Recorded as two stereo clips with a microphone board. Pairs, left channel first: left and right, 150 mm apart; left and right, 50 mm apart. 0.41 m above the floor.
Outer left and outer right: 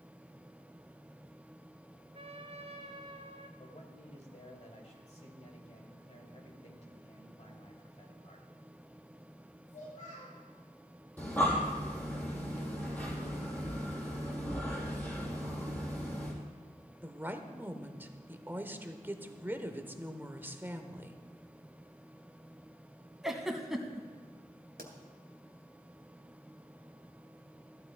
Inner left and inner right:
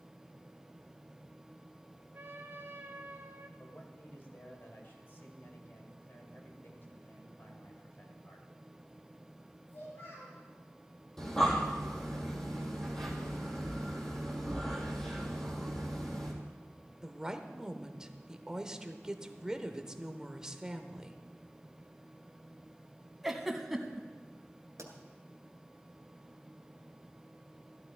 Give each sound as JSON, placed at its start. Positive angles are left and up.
{"t": 2.1, "sound": "a trumpet", "side_deg": -40, "distance_m": 1.3}
{"t": 3.6, "sound": "a man speaking", "side_deg": 45, "distance_m": 2.0}
{"t": 9.7, "sound": "a child speaking", "side_deg": 55, "distance_m": 6.5}
{"t": 11.2, "sound": "breathing", "side_deg": 10, "distance_m": 2.5}
{"t": 17.0, "sound": "a woman speaking", "side_deg": -15, "distance_m": 0.9}
{"t": 23.2, "sound": "a giggle", "side_deg": 0, "distance_m": 1.0}
{"t": 24.8, "sound": "a pop", "side_deg": -80, "distance_m": 2.0}